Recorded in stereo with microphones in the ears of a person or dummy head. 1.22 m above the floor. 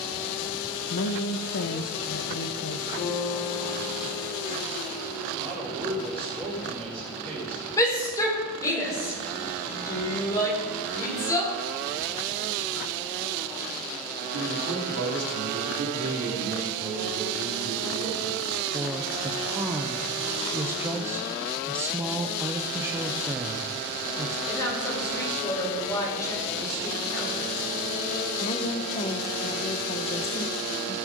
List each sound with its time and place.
0.9 s a woman speaking: 60° left (ahead or behind), 0.7 m
3.0 s a guitar: 45° left (ahead or behind), 3.5 m
5.4 s a man speaking: 25° right (ahead or behind), 3.5 m
7.8 s a shout: 20° left (ahead or behind), 4 m
14.3 s a man speaking: 80° right, 2.5 m
18.7 s a woman speaking: 10° right (ahead or behind), 0.7 m
24.5 s a woman speaking: 20° left (ahead or behind), 5 m
28.4 s a woman speaking: 35° left (ahead or behind), 1.1 m